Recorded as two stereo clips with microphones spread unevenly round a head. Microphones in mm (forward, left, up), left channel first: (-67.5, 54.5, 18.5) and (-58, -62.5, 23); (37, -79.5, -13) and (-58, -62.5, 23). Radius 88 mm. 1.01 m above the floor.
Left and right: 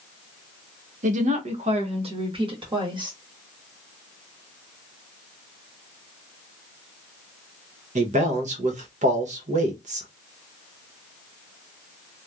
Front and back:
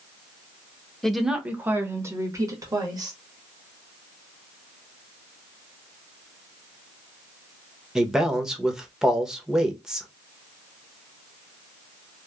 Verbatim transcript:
They did not require him to repeat it twice. A balance with false weights.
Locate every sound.
1.0 s a woman speaking: 85° right, 0.7 m; by 3.1 s 135° right, 1.7 m
8.0 s a man speaking: 95° right, 0.9 m